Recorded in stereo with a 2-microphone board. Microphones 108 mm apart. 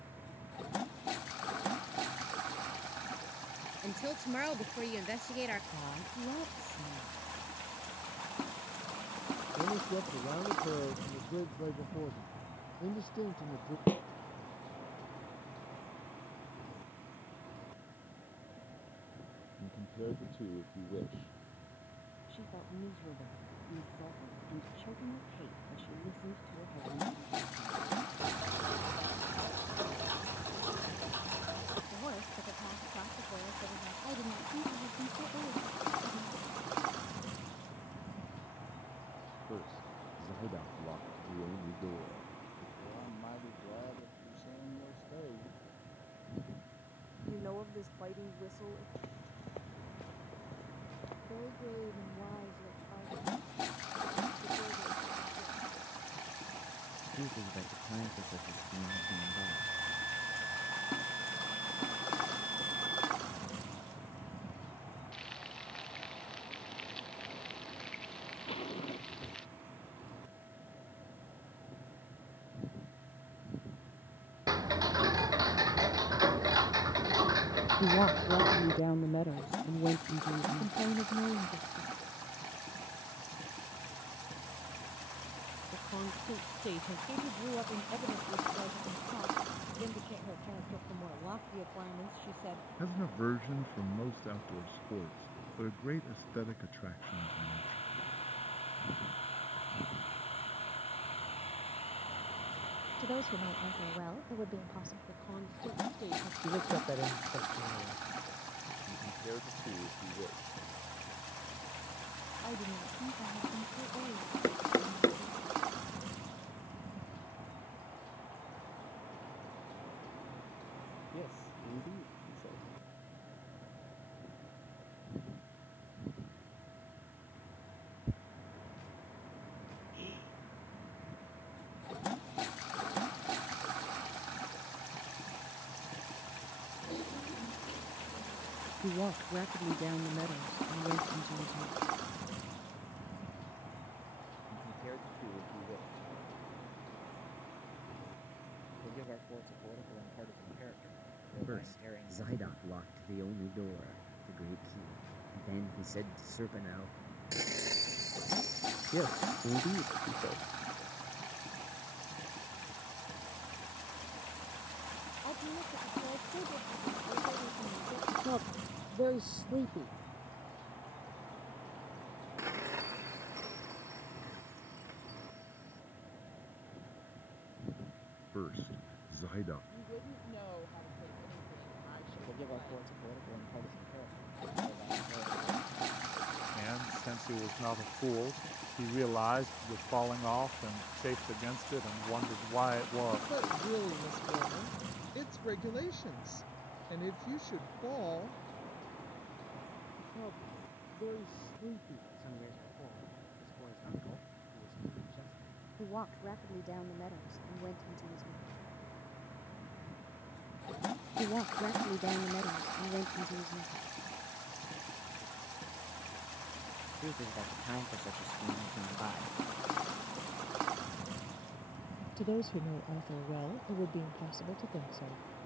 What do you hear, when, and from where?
3.8 s a woman speaking: centre (ahead or behind)
5.7 s a woman speaking: 70° left (ahead or behind)
9.6 s a man speaking: 50° left (ahead or behind)
13.9 s a snare drum: 15° left (ahead or behind)
19.6 s a man speaking: 60° left (ahead or behind)
22.3 s a woman speaking: 80° left
28.2 s ticking: 20° right (ahead or behind)
31.9 s a woman speaking: 40° left (ahead or behind)
34.0 s a woman speaking: 35° right (ahead or behind)
39.5 s a man speaking: 5° left (ahead or behind)
42.8 s a man speaking: 75° left (ahead or behind)
47.2 s a woman speaking: 25° right (ahead or behind)
49.0 s footsteps: 90° left; by 51.2 s 65° left (ahead or behind)
51.3 s a woman speaking: 30° left (ahead or behind)
57.2 s a man speaking: 20° left (ahead or behind)
58.9 s a flute: 15° right (ahead or behind)
65.1 s frying: 5° left (ahead or behind)
68.5 s a zipper: 65° left (ahead or behind)
74.5 s ticking: 35° right (ahead or behind)
77.8 s a woman speaking: 60° left (ahead or behind)
80.4 s a woman speaking: 30° left (ahead or behind)
85.7 s a woman speaking: 70° left (ahead or behind)
87.1 s a woman speaking: 15° right (ahead or behind)
92.8 s a man speaking: 20° left (ahead or behind)
97.0 s a hair dryer: 75° left (ahead or behind)
103.0 s a woman speaking: 10° right (ahead or behind)
105.1 s a woman speaking: 40° left (ahead or behind)
106.4 s a man speaking: 5° right (ahead or behind)
108.9 s a man speaking: 20° left (ahead or behind)
112.4 s a woman speaking: 30° left (ahead or behind)
114.4 s knocking: 35° left (ahead or behind)
121.1 s a man speaking: 75° left (ahead or behind)
128.1 s tearing paper: 30° right (ahead or behind)
129.9 s whispering: 20° right (ahead or behind)
136.8 s typing on a keyboard: 60° left (ahead or behind)
138.8 s a woman speaking: 20° right (ahead or behind)
144.5 s a man speaking: 25° left (ahead or behind)
148.7 s a man speaking: 20° left (ahead or behind)
151.5 s a man speaking: 30° right (ahead or behind)
157.3 s dishes clattering: 35° right (ahead or behind)
158.9 s a man speaking: 40° left (ahead or behind)
165.2 s a woman speaking: 65° left (ahead or behind)
168.1 s a woman speaking: 50° right (ahead or behind)
172.4 s dishes clattering: 25° right (ahead or behind)
178.3 s a man speaking: 20° left (ahead or behind)
179.7 s a woman speaking: 50° left (ahead or behind)
182.2 s a man speaking: 60° left (ahead or behind)
186.6 s a man speaking: 5° left (ahead or behind)
193.3 s a woman speaking: 40° left (ahead or behind)
200.0 s a woman speaking: 55° left (ahead or behind)
202.2 s a man speaking: 40° left (ahead or behind)
205.8 s a woman speaking: 30° left (ahead or behind)
211.2 s a woman speaking: 25° left (ahead or behind)
217.0 s a man speaking: 10° right (ahead or behind)
222.2 s a woman speaking: 50° left (ahead or behind)